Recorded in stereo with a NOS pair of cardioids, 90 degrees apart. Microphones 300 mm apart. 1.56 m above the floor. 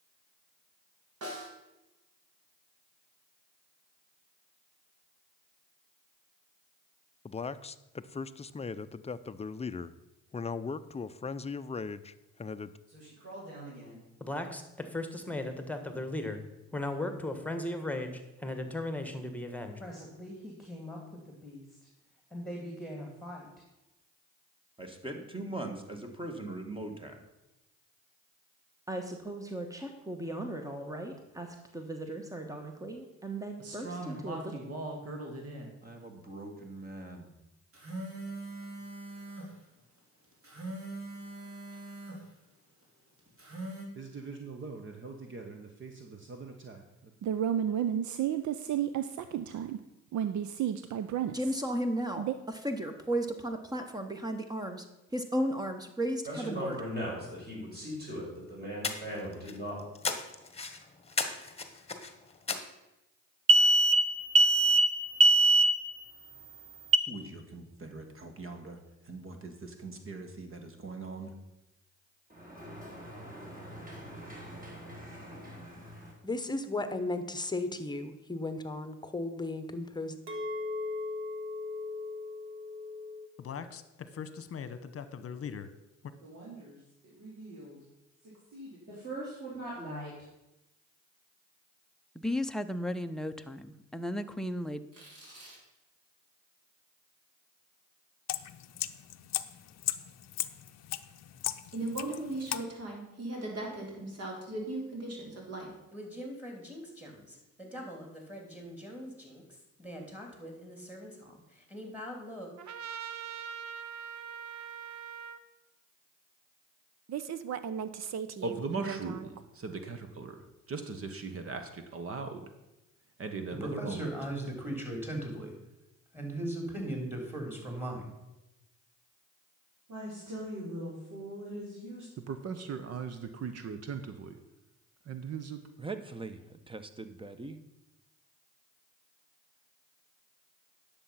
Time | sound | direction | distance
1.2 | a snare drum | 55° right | 4.5 m
7.2 | a man speaking | 20° left | 0.5 m
12.9 | a man speaking | 50° right | 6.5 m
14.2 | a man speaking | 5° left | 1.5 m
19.8 | a woman speaking | straight ahead | 2.5 m
24.8 | a man speaking | 15° right | 1.8 m
28.9 | a woman speaking | 10° right | 1.2 m
33.6 | a man speaking | 55° right | 2.0 m
35.8 | a man speaking | 30° right | 2 m
37.7 | a phone buzzing | 45° right | 3.5 m
44.0 | a man speaking | 40° right | 1.2 m
47.2 | a woman speaking | 70° right | 0.6 m
51.3 | a woman speaking | 15° right | 1.0 m
56.2 | a man speaking | 30° right | 5.5 m
58.8 | breathing | 20° left | 1.3 m
63.5 | an alarm | 50° right | 0.7 m
67.1 | a man speaking | 45° right | 1.9 m
72.3 | a sliding door | 30° right | 3.5 m
76.2 | a woman speaking | 15° left | 1.1 m
80.3 | a clink | 45° right | 1.7 m
83.4 | a man speaking | 50° left | 1.0 m
86.2 | a woman speaking | 65° right | 3.5 m
88.9 | a woman speaking | 30° right | 4 m
92.2 | a woman speaking | straight ahead | 0.6 m
94.9 | tearing paper | 55° right | 4.5 m
98.3 | dripping | 60° left | 0.6 m
101.7 | a woman speaking | 55° right | 3.5 m
105.9 | a woman speaking | 5° right | 3.5 m
112.6 | a trumpet | 70° right | 0.9 m
117.1 | a woman speaking | 60° right | 0.9 m
118.4 | a man speaking | 45° right | 1.2 m
123.5 | a man speaking | 5° right | 3.5 m
129.9 | a woman speaking | 65° right | 4 m
132.2 | a man speaking | 55° right | 0.9 m
135.8 | a man speaking | 20° right | 0.9 m